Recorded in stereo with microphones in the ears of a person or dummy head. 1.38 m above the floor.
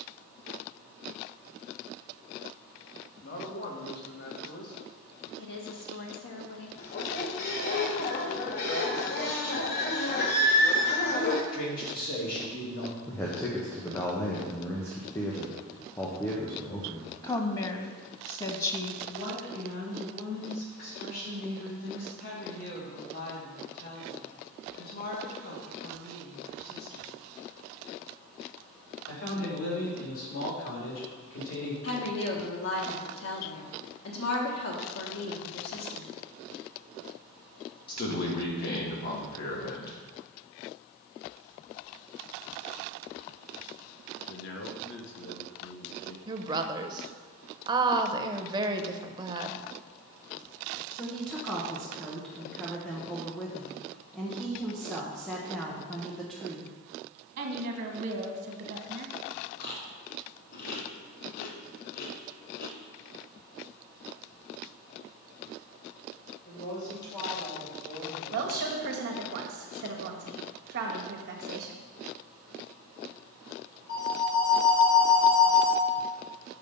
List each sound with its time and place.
3.2 s a man speaking: 55° left (ahead or behind), 1.7 m
5.4 s a woman speaking: 65° left (ahead or behind), 1.4 m
6.8 s a squeak: 45° left (ahead or behind), 0.7 m
11.5 s a man speaking: 50° left (ahead or behind), 2 m
13.1 s a man speaking: 15° left (ahead or behind), 1.0 m
17.2 s a woman speaking: 20° left (ahead or behind), 0.8 m
19.1 s a woman speaking: 60° left (ahead or behind), 3.5 m
22.2 s a woman speaking: 55° left (ahead or behind), 1.9 m
29.1 s a man speaking: 80° left, 2.5 m
31.8 s a woman speaking: 80° left, 1.3 m
37.9 s a man speaking: 55° left (ahead or behind), 1.6 m
44.3 s a man speaking: 65° left (ahead or behind), 1.9 m
46.3 s a woman speaking: 25° right (ahead or behind), 0.7 m
50.9 s a woman speaking: 5° left (ahead or behind), 1.0 m
57.4 s a woman speaking: 60° right (ahead or behind), 1.5 m
59.6 s chewing: 55° left (ahead or behind), 1.7 m
66.5 s a woman speaking: 25° left (ahead or behind), 3 m
68.3 s a woman speaking: 60° right (ahead or behind), 1.4 m
73.9 s a phone ringing: 80° left, 3.5 m